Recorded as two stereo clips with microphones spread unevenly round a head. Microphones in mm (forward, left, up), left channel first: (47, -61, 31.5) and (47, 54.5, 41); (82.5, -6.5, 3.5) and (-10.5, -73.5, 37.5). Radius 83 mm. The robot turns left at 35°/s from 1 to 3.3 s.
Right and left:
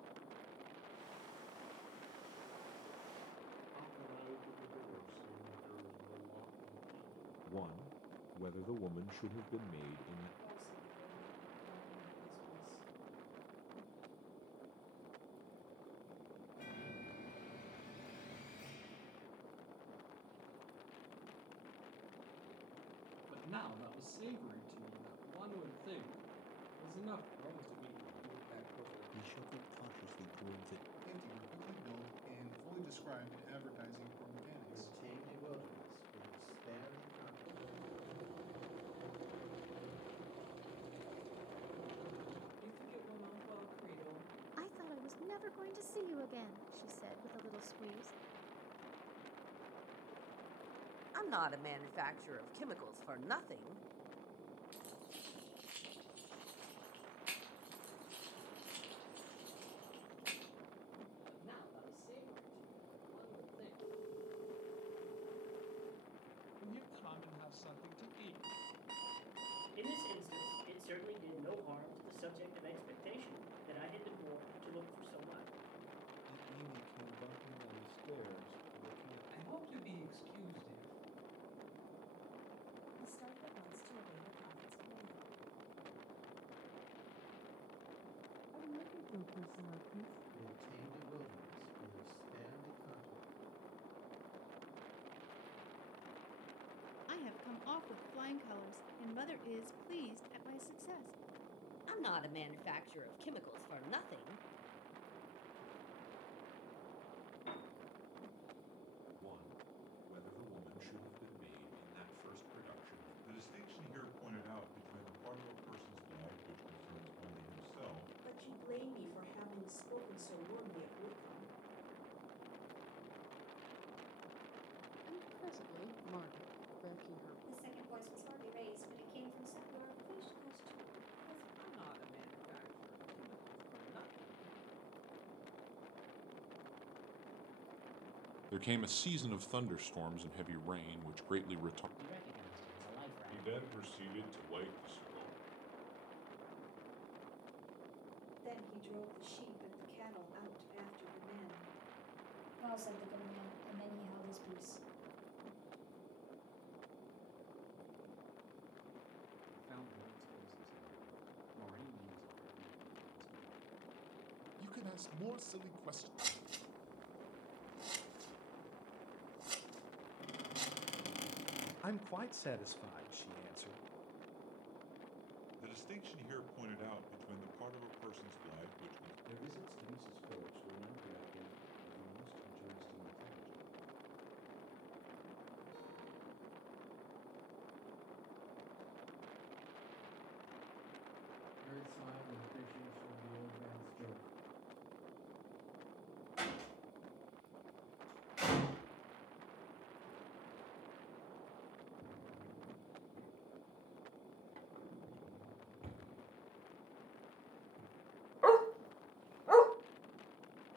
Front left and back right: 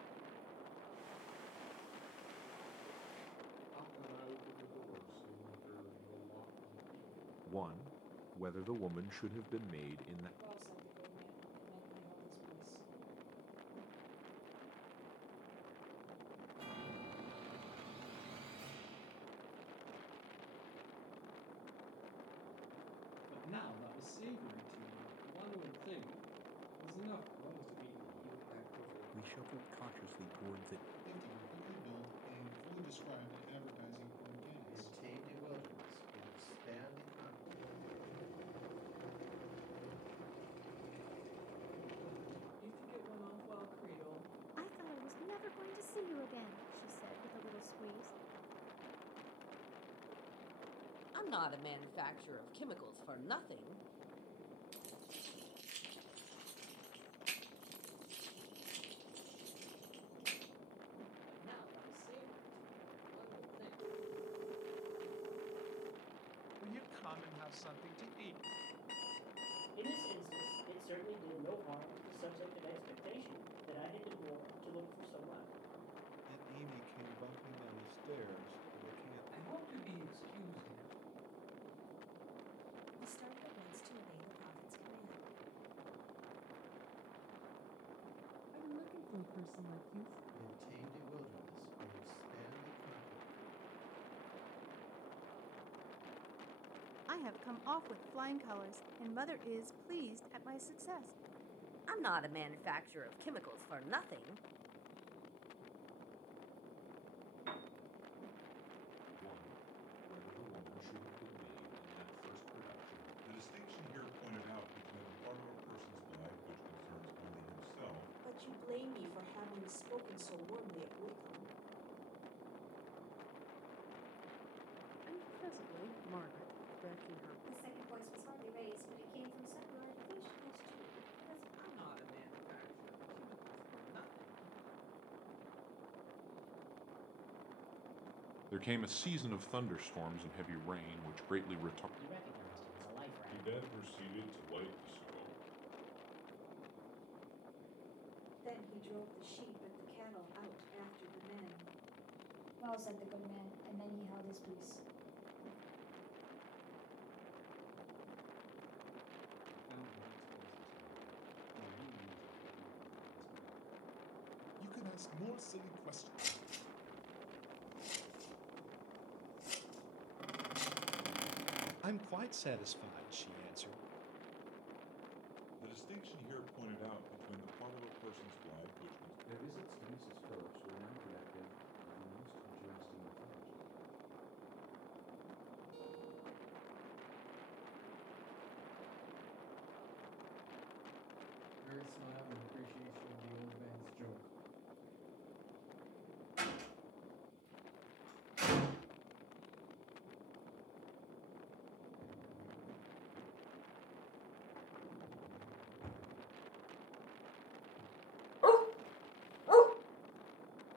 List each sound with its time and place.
3.7 s a man speaking: 85° left, 3.5 m
7.5 s a man speaking: 60° right, 0.5 m
10.4 s a woman speaking: 115° right, 4 m
16.6 s a chime: 115° right, 2.5 m
23.3 s a man speaking: 50° left, 3 m
27.4 s a man speaking: 50° left, 2.5 m
29.1 s a man speaking: 70° right, 0.7 m
31.1 s a man speaking: 20° left, 3 m
34.7 s a man speaking: 170° right, 5.5 m
37.5 s boiling: 50° left, 2.5 m
42.6 s a woman speaking: 130° left, 4.5 m
44.6 s a woman speaking: 30° left, 0.5 m
51.1 s a woman speaking: 25° left, 0.8 m
54.7 s keys jangling: 170° left, 1.3 m
61.3 s a man speaking: 170° right, 6 m
63.8 s a phone ringing: 85° right, 1.5 m
66.6 s a woman speaking: 55° right, 1.0 m
68.4 s an alarm clock: 60° left, 0.6 m
69.8 s a man speaking: 105° left, 4.5 m
76.3 s a man speaking: 115° right, 0.9 m
79.3 s a man speaking: 135° left, 4.5 m
83.0 s a woman speaking: 165° right, 1.9 m
88.5 s a woman speaking: 165° right, 0.7 m
90.3 s a man speaking: 170° left, 3.5 m
97.1 s a woman speaking: 75° right, 0.6 m
101.9 s a woman speaking: 70° right, 0.9 m
107.5 s a piano: 130° right, 3 m
109.2 s a man speaking: 105° left, 3 m
113.2 s a man speaking: straight behind, 3 m
118.2 s a woman speaking: 110° right, 3.5 m
125.1 s a woman speaking: 35° right, 1.1 m
127.5 s a woman speaking: 135° left, 4 m
129.7 s a woman speaking: 145° left, 3.5 m
131.6 s a woman speaking: 175° right, 1.6 m
138.5 s a man speaking: 120° left, 0.6 m
142.0 s a man speaking: 150° left, 2.5 m
143.3 s a man speaking: 70° left, 3.5 m
148.4 s a woman speaking: 130° left, 4.5 m
152.6 s a woman speaking: 120° left, 3.5 m
159.5 s a man speaking: 30° left, 2 m
164.6 s a man speaking: 45° left, 1.1 m
166.2 s scissors: 45° left, 3.5 m
170.2 s a squeak: 70° right, 1.3 m
171.8 s a man speaking: 150° right, 0.7 m
175.6 s a man speaking: 75° left, 1.3 m
179.3 s a man speaking: 130° left, 3.5 m
185.7 s a guitar: 170° left, 4.5 m
191.6 s a man speaking: 175° right, 2 m
196.4 s a door slam: 175° left, 5 m
202.0 s a drawer: 120° left, 0.8 m
208.4 s a dog barking: 10° right, 1.3 m